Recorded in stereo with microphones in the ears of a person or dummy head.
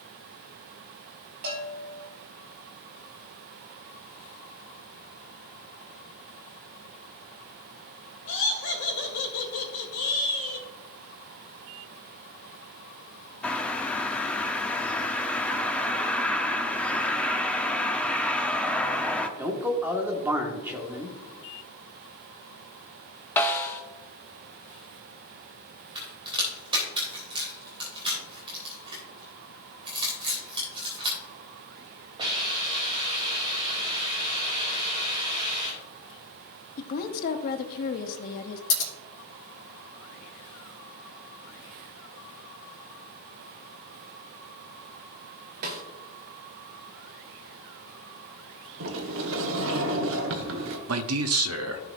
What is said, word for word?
Don't go out of the barn, children. He glanced up rather curiously at his... My dear sir,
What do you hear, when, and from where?
1.4 s a bell: 50° right (ahead or behind), 2.0 m
8.3 s laughter: 60° left (ahead or behind), 1.9 m
13.4 s a bird: 5° left (ahead or behind), 0.7 m
19.4 s a man speaking: 10° right (ahead or behind), 1.5 m
23.4 s a snare drum: 10° left (ahead or behind), 0.7 m
25.9 s a crack: 25° right (ahead or behind), 3 m
32.2 s a hiss: 30° right (ahead or behind), 2 m
36.8 s a woman speaking: 50° left (ahead or behind), 1.0 m
38.7 s scissors: 65° left (ahead or behind), 3 m
45.6 s a snare drum: 45° right (ahead or behind), 1.1 m
48.8 s a sliding door: 70° right (ahead or behind), 1.0 m
50.9 s a man speaking: 80° right, 0.7 m